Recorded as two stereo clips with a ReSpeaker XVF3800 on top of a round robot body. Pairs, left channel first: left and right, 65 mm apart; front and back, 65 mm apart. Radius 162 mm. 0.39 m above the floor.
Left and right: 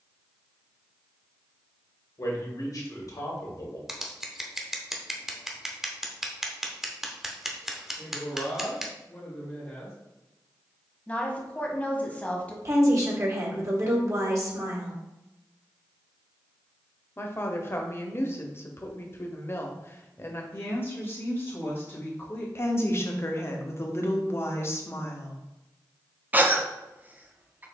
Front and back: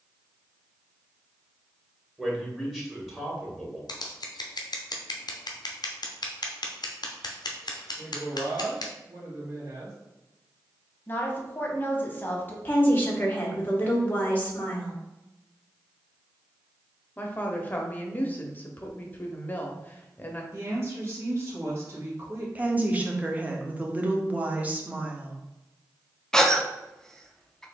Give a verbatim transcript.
When he reached the top of the wall. Nicola Roz, what does a man ask? Not if the court knows itself to... Pansy shook her head with a little wise smile. My father found me a nuisance and put me through the mill, and I... The answer seems to us to be clear. Pansy shook her head with a little wise smile.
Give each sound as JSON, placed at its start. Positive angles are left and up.
{"t": 2.2, "sound": "a man speaking", "azimuth_deg": 95, "distance_m": 1.9}
{"t": 3.9, "sound": "scissors", "azimuth_deg": -5, "distance_m": 0.7}
{"t": 8.0, "sound": "a woman speaking", "azimuth_deg": 140, "distance_m": 1.8}
{"t": 11.1, "sound": "a woman speaking", "azimuth_deg": 35, "distance_m": 1.4}
{"t": 12.7, "sound": "a woman speaking", "azimuth_deg": -60, "distance_m": 1.7}
{"t": 17.2, "sound": "a woman speaking", "azimuth_deg": 55, "distance_m": 1.1}
{"t": 20.5, "sound": "a woman speaking", "azimuth_deg": 140, "distance_m": 2.0}
{"t": 22.6, "sound": "a woman speaking", "azimuth_deg": 120, "distance_m": 1.1}
{"t": 26.3, "sound": "a cough", "azimuth_deg": -70, "distance_m": 1.0}